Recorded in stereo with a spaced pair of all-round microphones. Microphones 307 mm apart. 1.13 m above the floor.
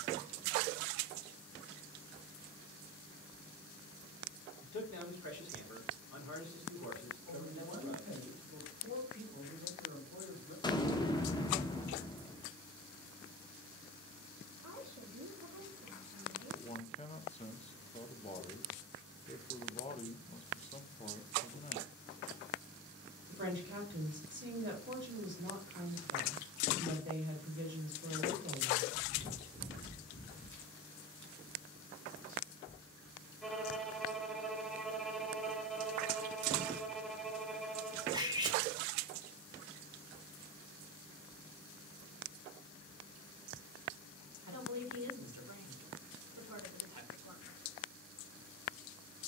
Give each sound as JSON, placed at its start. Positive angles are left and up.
{"t": 4.6, "sound": "a man speaking", "side_deg": 70, "distance_m": 1.8}
{"t": 7.3, "sound": "a man speaking", "side_deg": -30, "distance_m": 2.5}
{"t": 10.6, "sound": "an explosion", "side_deg": 15, "distance_m": 0.7}
{"t": 14.6, "sound": "a woman speaking", "side_deg": -70, "distance_m": 2.5}
{"t": 16.5, "sound": "a man speaking", "side_deg": 20, "distance_m": 0.6}
{"t": 23.3, "sound": "a woman speaking", "side_deg": -35, "distance_m": 2.5}
{"t": 28.9, "sound": "chewing", "side_deg": 70, "distance_m": 1.4}
{"t": 33.4, "sound": "a violin", "side_deg": 0, "distance_m": 0.8}
{"t": 38.1, "sound": "cutlery clinking", "side_deg": -15, "distance_m": 0.9}
{"t": 44.5, "sound": "a woman speaking", "side_deg": -70, "distance_m": 1.1}